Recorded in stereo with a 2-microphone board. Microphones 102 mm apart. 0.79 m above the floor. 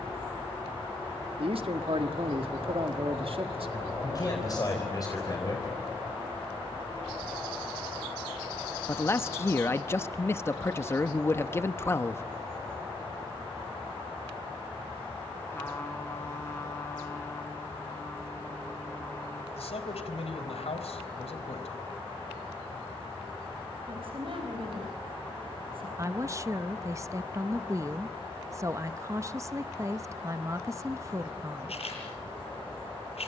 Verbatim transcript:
The Eastern Party ponies were put on board the ship this morning. I can't decide, Mister Fenwick. But last year I just missed a purchaser who would have given twelve. The suffrage committee in the House was appointed. What's the matter, Minnie? I was sure they stepped on the wheel, so I cautiously placed my moccasin foot upon it.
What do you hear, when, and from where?
1.4 s a man speaking: 65° right (ahead or behind), 1.6 m
4.0 s a man speaking: 40° left (ahead or behind), 4 m
8.9 s a man speaking: 25° left (ahead or behind), 1.0 m
15.5 s a trumpet: 25° left (ahead or behind), 2.5 m
19.6 s a man speaking: 80° left, 3.5 m
23.9 s a woman speaking: 60° right (ahead or behind), 4 m
26.0 s a woman speaking: 30° right (ahead or behind), 0.7 m
31.7 s a camera shutter: 75° left (ahead or behind), 7 m